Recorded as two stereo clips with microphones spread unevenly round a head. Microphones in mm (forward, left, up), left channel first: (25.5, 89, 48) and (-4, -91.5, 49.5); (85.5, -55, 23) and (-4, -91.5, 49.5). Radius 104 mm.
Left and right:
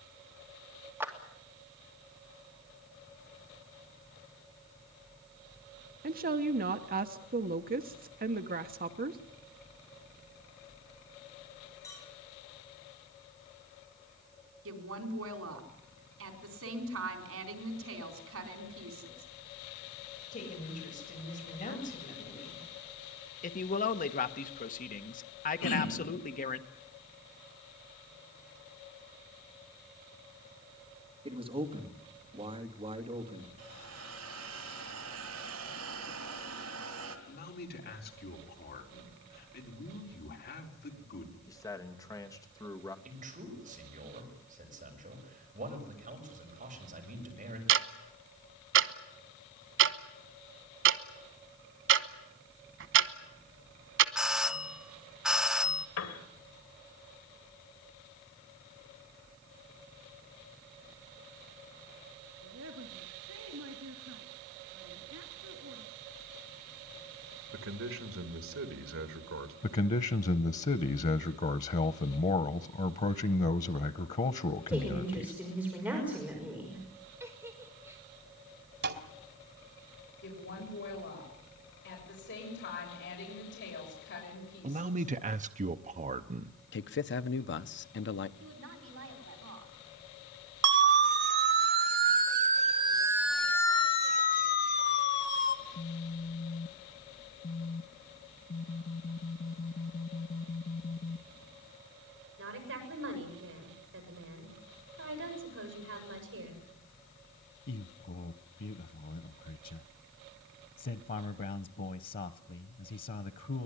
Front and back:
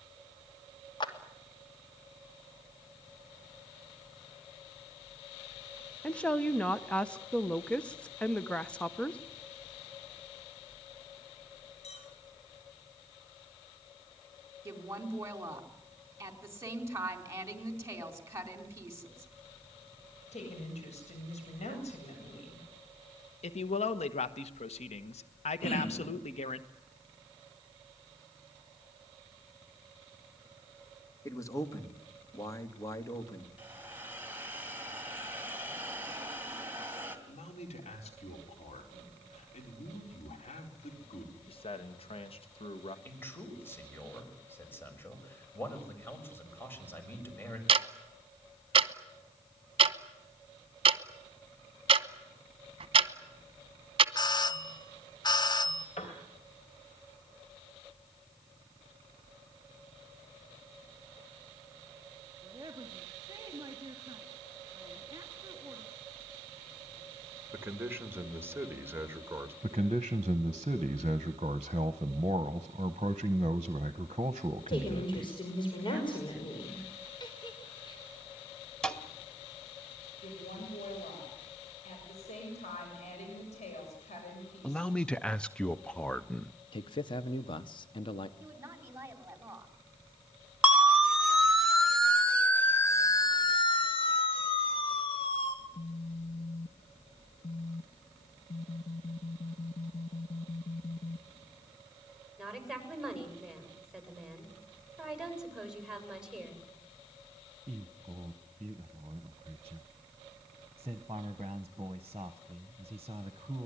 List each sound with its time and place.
1.0 s a clap: 20° right, 2.5 m
6.0 s a woman speaking: 55° right, 1.0 m
11.8 s a clink: 5° left, 7.5 m
14.7 s a woman speaking: 95° right, 4 m
20.3 s a woman speaking: 30° left, 8 m
23.4 s a woman speaking: 30° left, 1.4 m
25.6 s throat clearing: 70° left, 9 m
31.2 s a man speaking: 35° right, 3 m
33.6 s a hiss: 95° right, 2.5 m
37.3 s a man speaking: 45° left, 4.5 m
41.5 s a man speaking: 10° left, 2.5 m
43.0 s a man speaking: 45° right, 6.5 m
47.7 s ticking: 130° right, 1.0 m
54.1 s a doorbell: 10° right, 1.1 m
56.0 s a piano: 80° left, 3 m
62.4 s a woman speaking: 105° right, 3 m
67.5 s a man speaking: 90° right, 1.9 m
69.6 s a man speaking: 135° left, 0.7 m
74.7 s a woman speaking: 15° right, 5.5 m
77.2 s a giggle: 20° right, 3.5 m
78.8 s a thud: 70° right, 2 m
80.2 s a woman speaking: 50° left, 6.5 m
84.6 s a man speaking: 50° right, 0.8 m
86.7 s a man speaking: 60° left, 0.9 m
88.4 s a woman speaking: 90° right, 4 m
90.6 s a siren: 75° right, 3.5 m; by 95.6 s 60° left, 2.5 m
95.6 s a phone buzzing: 50° left, 0.7 m
102.4 s a woman speaking: 75° right, 7.5 m
107.7 s a man speaking: 125° left, 0.8 m